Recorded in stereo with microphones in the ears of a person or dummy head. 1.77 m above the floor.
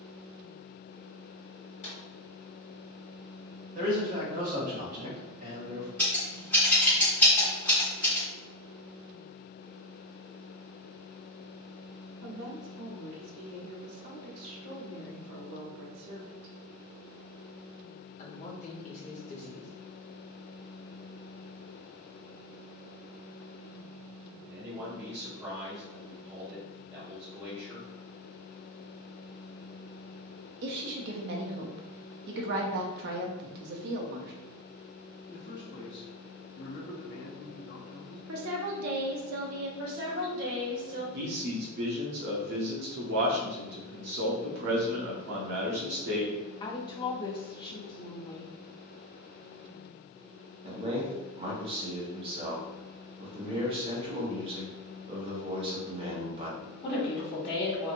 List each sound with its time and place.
1.8 s a drawer: 40° left (ahead or behind), 1.6 m
3.8 s a man speaking: 45° right (ahead or behind), 1.5 m
6.0 s scissors: 10° left (ahead or behind), 1.3 m
12.2 s a woman speaking: 85° right, 1.0 m
18.2 s a man speaking: 35° left (ahead or behind), 1.3 m
24.4 s a man speaking: 10° right (ahead or behind), 1.2 m
30.6 s a woman speaking: 50° right (ahead or behind), 0.5 m
35.3 s a man speaking: 60° left (ahead or behind), 1.0 m
38.3 s a woman speaking: 85° right, 0.5 m
39.8 s a woman speaking: 55° right (ahead or behind), 1.5 m
41.1 s a man speaking: 50° right (ahead or behind), 0.6 m
46.6 s a woman speaking: 25° left (ahead or behind), 0.5 m
50.6 s a man speaking: 25° right (ahead or behind), 1.0 m
56.8 s a woman speaking: 35° left (ahead or behind), 1.6 m